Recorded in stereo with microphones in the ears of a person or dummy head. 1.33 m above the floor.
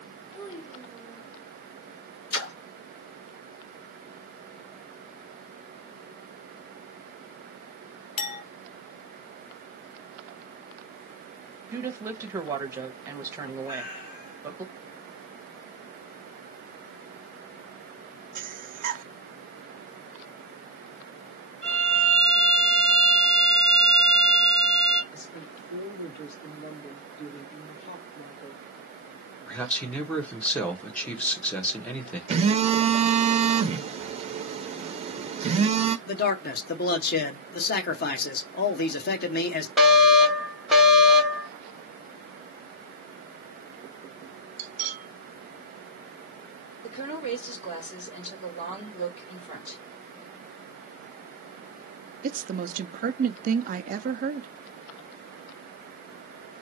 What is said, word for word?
Judith lifted her water jug and was turning away. But look. Perhaps he never of himself achieved success in anything. The darkness, the bloodshed, the sacrifices, all these affected me as... The colonel raised his glasses and took a long look in front. It's the most impertinent thing I ever heard.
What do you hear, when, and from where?
0.3 s a child speaking: 35° left (ahead or behind), 3.5 m
2.3 s a splash: 55° left (ahead or behind), 4 m
8.2 s a clink: 30° left (ahead or behind), 0.5 m
11.7 s a woman speaking: 15° right (ahead or behind), 1.0 m
13.7 s a cat meowing: 50° left (ahead or behind), 2.5 m
18.4 s breathing: 40° right (ahead or behind), 0.6 m
21.6 s a violin: 10° left (ahead or behind), 2.5 m
25.1 s a woman speaking: 50° left (ahead or behind), 3 m
29.5 s a man speaking: 5° left (ahead or behind), 1.2 m
32.3 s a phone buzzing: 30° right (ahead or behind), 0.5 m
36.1 s a man speaking: 55° left (ahead or behind), 0.7 m
39.8 s a fire alarm: centre (ahead or behind), 1.2 m
44.6 s cutlery clinking: 40° right (ahead or behind), 0.7 m
46.8 s a woman speaking: 35° left (ahead or behind), 3.5 m
52.2 s a woman speaking: 40° right (ahead or behind), 0.5 m